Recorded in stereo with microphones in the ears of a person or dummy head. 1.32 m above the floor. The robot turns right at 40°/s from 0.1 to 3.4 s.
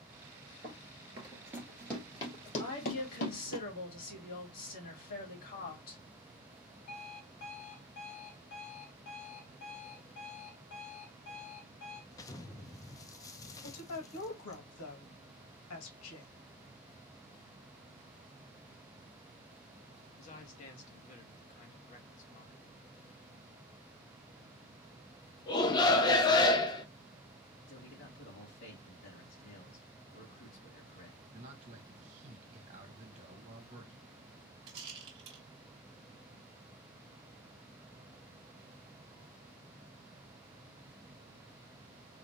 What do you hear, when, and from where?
0.6 s running footsteps: 40° right (ahead or behind), 1.6 m; by 3.6 s 60° left (ahead or behind), 2.5 m
2.6 s a woman speaking: 20° left, 2.5 m; by 6.0 s 55° left, 2.5 m
6.9 s an alarm clock: 45° left (ahead or behind), 0.9 m
12.1 s an explosion: 20° left (ahead or behind), 0.5 m
13.6 s a woman speaking: 85° left, 1.6 m
20.2 s a man speaking: 40° left (ahead or behind), 1.4 m
25.5 s a shout: 25° left (ahead or behind), 1.1 m
27.7 s a man speaking: 50° left (ahead or behind), 2 m
31.3 s a man speaking: 40° right (ahead or behind), 1.6 m
34.7 s a rattle: 35° right (ahead or behind), 1.0 m